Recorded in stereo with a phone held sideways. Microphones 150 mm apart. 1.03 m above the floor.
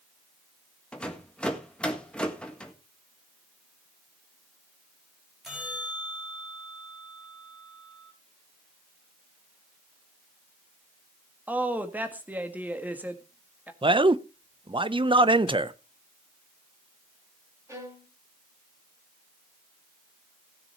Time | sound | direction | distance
0.9 | a rattle | 10° left (ahead or behind) | 1.6 m
5.4 | a bell | centre (ahead or behind) | 4 m
11.5 | a woman speaking | 10° right (ahead or behind) | 1.7 m
13.8 | a man speaking | 35° right (ahead or behind) | 0.6 m
17.7 | a violin | 20° right (ahead or behind) | 3 m